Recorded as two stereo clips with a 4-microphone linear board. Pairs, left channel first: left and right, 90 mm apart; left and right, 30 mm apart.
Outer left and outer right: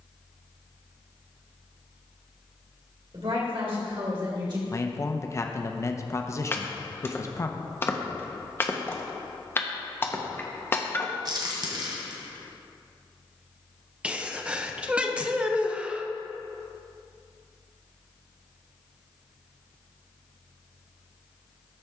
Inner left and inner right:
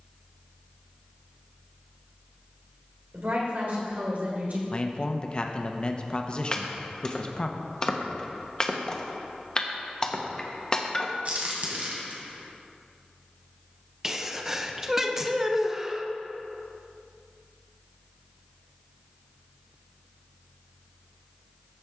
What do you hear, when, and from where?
3.1 s a woman speaking: 75° right (ahead or behind), 3 m; by 4.6 s 55° right (ahead or behind), 3 m
4.7 s a man speaking: 30° left (ahead or behind), 0.6 m
6.5 s chopping: 25° left (ahead or behind), 0.9 m
11.2 s a crack: 50° right (ahead or behind), 1.8 m
14.0 s a sneeze: 10° right (ahead or behind), 0.7 m